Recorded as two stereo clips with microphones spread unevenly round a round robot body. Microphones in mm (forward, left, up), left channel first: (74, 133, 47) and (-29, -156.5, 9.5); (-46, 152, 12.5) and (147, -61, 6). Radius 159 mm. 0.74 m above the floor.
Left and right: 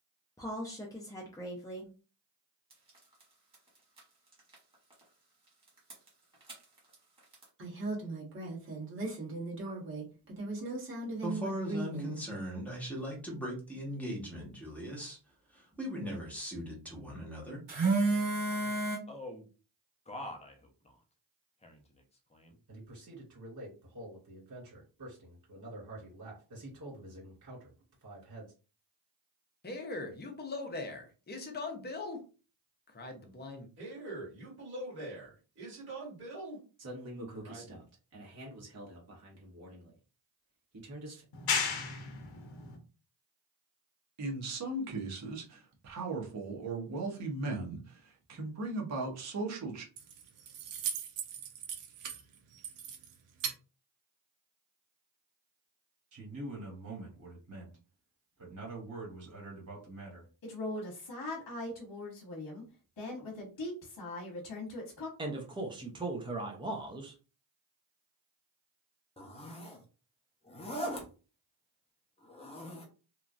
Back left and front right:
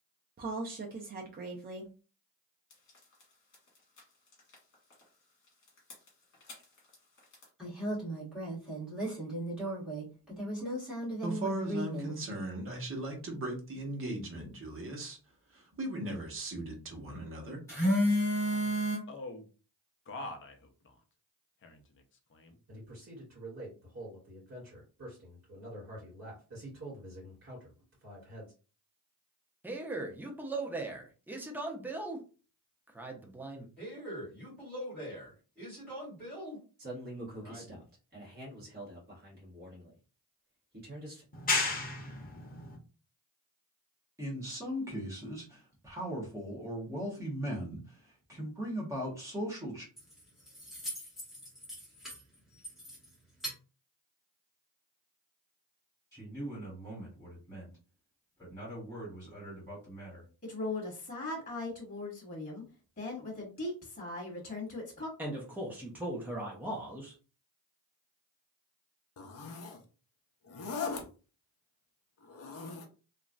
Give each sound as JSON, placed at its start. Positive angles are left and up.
{"t": 0.4, "sound": "a woman speaking", "azimuth_deg": -10, "distance_m": 0.5}
{"t": 2.7, "sound": "frying", "azimuth_deg": 180, "distance_m": 1.2}
{"t": 7.6, "sound": "a woman speaking", "azimuth_deg": -135, "distance_m": 1.4}
{"t": 11.2, "sound": "a man speaking", "azimuth_deg": -20, "distance_m": 1.1}
{"t": 17.7, "sound": "a phone buzzing", "azimuth_deg": -150, "distance_m": 1.9}
{"t": 19.1, "sound": "a man speaking", "azimuth_deg": 140, "distance_m": 0.5}
{"t": 22.7, "sound": "a man speaking", "azimuth_deg": -85, "distance_m": 2.0}
{"t": 29.6, "sound": "a man speaking", "azimuth_deg": 30, "distance_m": 0.6}
{"t": 33.8, "sound": "a man speaking", "azimuth_deg": -145, "distance_m": 1.8}
{"t": 36.8, "sound": "a man speaking", "azimuth_deg": -100, "distance_m": 1.4}
{"t": 41.3, "sound": "a clap", "azimuth_deg": 70, "distance_m": 0.7}
{"t": 44.2, "sound": "a man speaking", "azimuth_deg": -125, "distance_m": 0.9}
{"t": 50.0, "sound": "keys jangling", "azimuth_deg": -135, "distance_m": 0.6}
{"t": 56.1, "sound": "a man speaking", "azimuth_deg": -150, "distance_m": 1.9}
{"t": 60.4, "sound": "a woman speaking", "azimuth_deg": 75, "distance_m": 1.0}
{"t": 65.2, "sound": "a man speaking", "azimuth_deg": -120, "distance_m": 0.6}
{"t": 69.2, "sound": "a zipper", "azimuth_deg": 145, "distance_m": 0.5}